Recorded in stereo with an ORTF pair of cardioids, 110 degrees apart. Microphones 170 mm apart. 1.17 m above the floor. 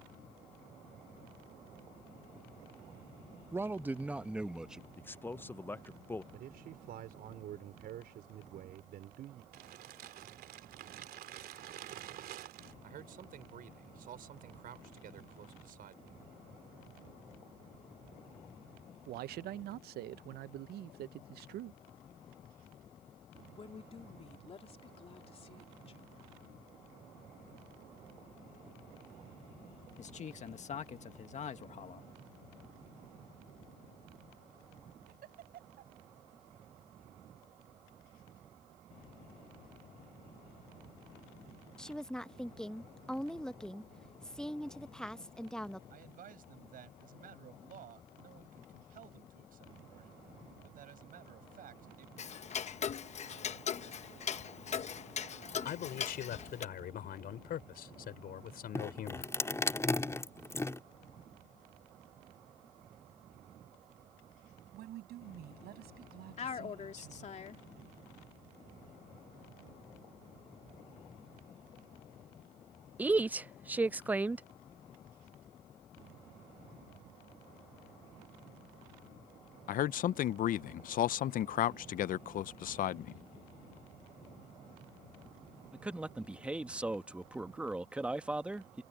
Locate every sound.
3.5 s a man speaking: 15° right; by 4.9 s 5° right
5.0 s a man speaking: 10° left
6.3 s a man speaking: 65° right
9.5 s crumpling: 65° right
12.8 s a man speaking: 60° right
19.1 s a man speaking: 70° right
23.5 s a woman speaking: 35° left
30.0 s a man speaking: 45° left
35.1 s a giggle: 65° right
41.8 s a woman speaking: 5° left
45.9 s a man speaking: 55° right
52.2 s ticking: 40° left
55.6 s a man speaking: 60° left
58.8 s dripping: 15° left
64.7 s a woman speaking: 70° right
66.4 s a woman speaking: 40° left
73.0 s a woman speaking: 10° right
79.7 s a man speaking: 55° left
85.7 s a man speaking: 10° right